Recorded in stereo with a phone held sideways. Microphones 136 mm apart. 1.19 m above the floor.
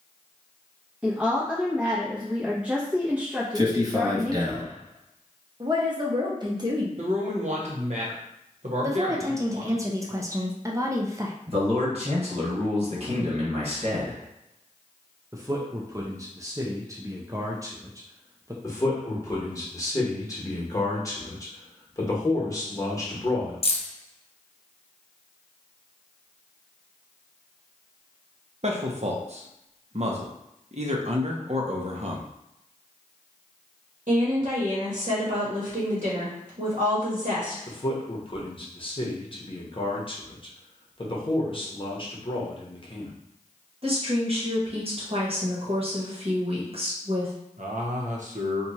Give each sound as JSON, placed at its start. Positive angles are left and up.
{"t": 1.0, "sound": "a woman speaking", "side_deg": -10, "distance_m": 0.8}
{"t": 3.5, "sound": "a man speaking", "side_deg": -30, "distance_m": 1.3}
{"t": 5.6, "sound": "a woman speaking", "side_deg": -30, "distance_m": 1.0}
{"t": 7.0, "sound": "a man speaking", "side_deg": -60, "distance_m": 1.1}
{"t": 8.8, "sound": "a woman speaking", "side_deg": -25, "distance_m": 0.6}
{"t": 11.5, "sound": "a man speaking", "side_deg": -50, "distance_m": 1.5}
{"t": 15.3, "sound": "a man speaking", "side_deg": -25, "distance_m": 0.6}
{"t": 18.6, "sound": "a man speaking", "side_deg": 25, "distance_m": 1.2}
{"t": 23.6, "sound": "keys jangling", "side_deg": 50, "distance_m": 0.6}
{"t": 28.6, "sound": "a man speaking", "side_deg": -55, "distance_m": 0.8}
{"t": 34.1, "sound": "a woman speaking", "side_deg": -60, "distance_m": 1.1}
{"t": 37.7, "sound": "a man speaking", "side_deg": 40, "distance_m": 1.0}
{"t": 43.8, "sound": "a woman speaking", "side_deg": -45, "distance_m": 1.1}
{"t": 47.6, "sound": "a man speaking", "side_deg": -70, "distance_m": 0.9}